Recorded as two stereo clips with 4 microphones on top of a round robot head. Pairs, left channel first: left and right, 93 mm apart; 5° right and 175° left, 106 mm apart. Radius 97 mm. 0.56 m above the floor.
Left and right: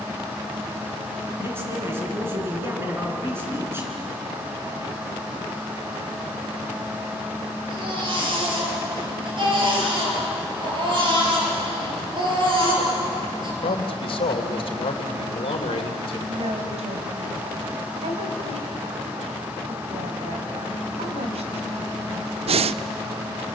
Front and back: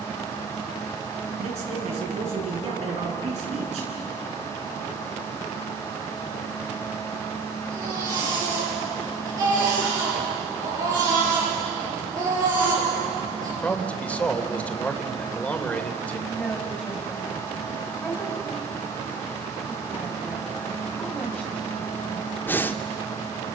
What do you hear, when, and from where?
1.4 s a man speaking: 155° right, 7.5 m
7.7 s a baby crying: 125° right, 8 m
13.6 s a man speaking: 70° left, 3 m
16.3 s a woman speaking: 85° right, 3.5 m
22.4 s breathing: 80° right, 0.5 m